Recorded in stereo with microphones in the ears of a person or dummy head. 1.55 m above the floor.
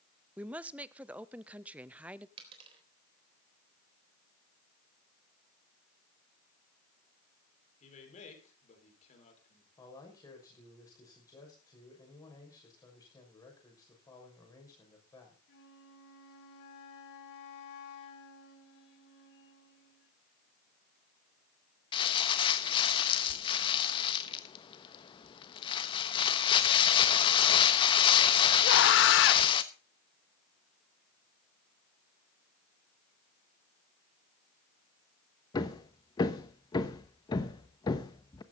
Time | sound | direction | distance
0.4 | a woman speaking | 10° right (ahead or behind) | 0.7 m
2.4 | a dropped coin | 30° right (ahead or behind) | 3.5 m
7.8 | a man speaking | 45° left (ahead or behind) | 6 m
9.8 | a man speaking | 20° left (ahead or behind) | 6 m
15.5 | a flute | 70° left (ahead or behind) | 3.5 m
21.9 | crumpling | 30° left (ahead or behind) | 1.1 m
28.6 | a scream | 75° left (ahead or behind) | 1.3 m
35.5 | hammering | 20° left (ahead or behind) | 1.1 m